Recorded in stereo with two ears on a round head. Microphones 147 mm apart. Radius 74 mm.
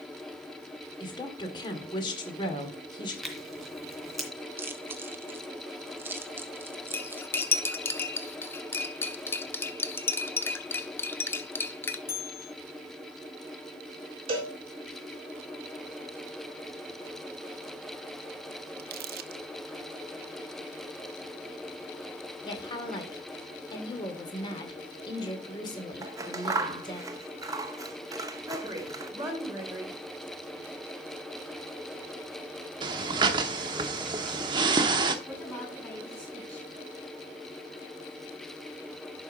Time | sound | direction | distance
1.0 | a woman speaking | 30° left (ahead or behind) | 1.9 m
3.2 | tearing paper | centre (ahead or behind) | 2.5 m
4.6 | chewing | 15° right (ahead or behind) | 1.1 m
6.9 | cutlery clinking | 15° left (ahead or behind) | 0.9 m
12.1 | a bell | 15° left (ahead or behind) | 2.5 m
14.3 | a cowbell | 35° right (ahead or behind) | 2.5 m
18.8 | crumpling | 60° right (ahead or behind) | 0.7 m
22.4 | a woman speaking | 25° left (ahead or behind) | 2 m
26.0 | scissors | 20° right (ahead or behind) | 0.8 m
28.5 | a woman speaking | 20° right (ahead or behind) | 4 m
32.8 | breathing | 25° right (ahead or behind) | 0.9 m
35.2 | a woman speaking | 10° left (ahead or behind) | 6 m